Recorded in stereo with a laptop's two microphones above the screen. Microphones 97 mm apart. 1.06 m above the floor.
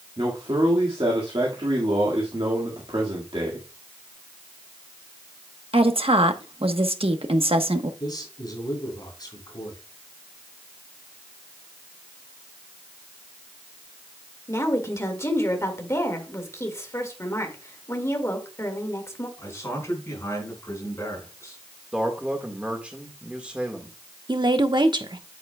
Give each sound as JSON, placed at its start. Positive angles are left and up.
{"t": 0.2, "sound": "a man speaking", "side_deg": -65, "distance_m": 1.8}
{"t": 5.7, "sound": "a woman speaking", "side_deg": -75, "distance_m": 1.0}
{"t": 8.0, "sound": "a man speaking", "side_deg": 45, "distance_m": 3.5}
{"t": 14.5, "sound": "a woman speaking", "side_deg": 30, "distance_m": 1.8}
{"t": 19.4, "sound": "a man speaking", "side_deg": 25, "distance_m": 5.0}
{"t": 21.9, "sound": "a man speaking", "side_deg": -15, "distance_m": 1.6}
{"t": 24.3, "sound": "a woman speaking", "side_deg": -50, "distance_m": 1.0}